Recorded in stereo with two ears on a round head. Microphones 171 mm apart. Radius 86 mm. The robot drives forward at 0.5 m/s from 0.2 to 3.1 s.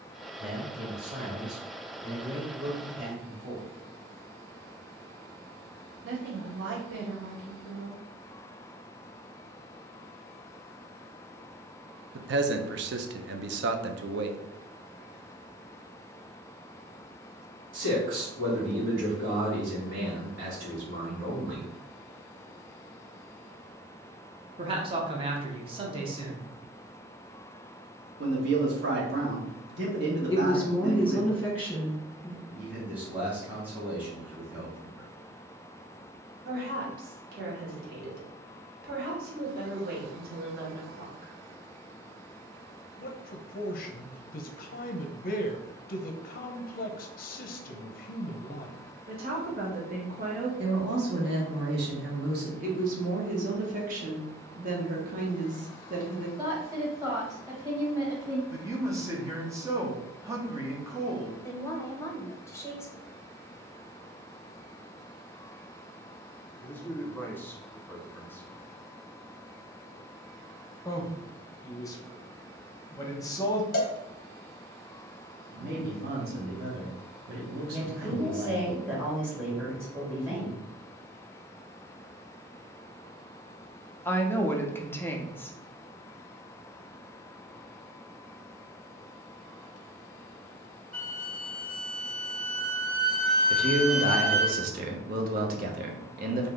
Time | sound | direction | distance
0.4 | a man speaking | 30° right (ahead or behind) | 0.9 m
6.0 | a woman speaking | 65° right (ahead or behind) | 1.5 m
12.2 | a man speaking | 65° right (ahead or behind) | 0.5 m
17.7 | a man speaking | 75° right (ahead or behind) | 1.6 m
24.6 | a man speaking | 30° right (ahead or behind) | 0.9 m
28.2 | a man speaking | 65° right (ahead or behind) | 1.4 m
30.3 | a woman speaking | 10° left (ahead or behind) | 1.1 m
32.4 | a man speaking | 10° right (ahead or behind) | 1.1 m
36.5 | a woman speaking | 50° right (ahead or behind) | 1.5 m
43.0 | a man speaking | 50° left (ahead or behind) | 0.5 m
49.1 | a woman speaking | 50° right (ahead or behind) | 0.8 m
50.6 | a woman speaking | 60° right (ahead or behind) | 1.3 m
52.6 | a woman speaking | 45° right (ahead or behind) | 1.0 m
56.4 | a woman speaking | 15° right (ahead or behind) | 1.5 m
58.5 | a man speaking | 15° right (ahead or behind) | 1.0 m
61.4 | a woman speaking | 15° left (ahead or behind) | 0.7 m
66.6 | a man speaking | 10° left (ahead or behind) | 0.8 m
70.8 | a man speaking | 20° left (ahead or behind) | 0.7 m
73.7 | a cowbell | 50° left (ahead or behind) | 0.7 m
75.5 | a man speaking | 55° right (ahead or behind) | 1.4 m
77.7 | a woman speaking | 15° right (ahead or behind) | 2 m
84.0 | a woman speaking | 10° left (ahead or behind) | 0.6 m
90.9 | a flute | 5° left (ahead or behind) | 1.5 m
93.5 | a man speaking | 50° right (ahead or behind) | 0.8 m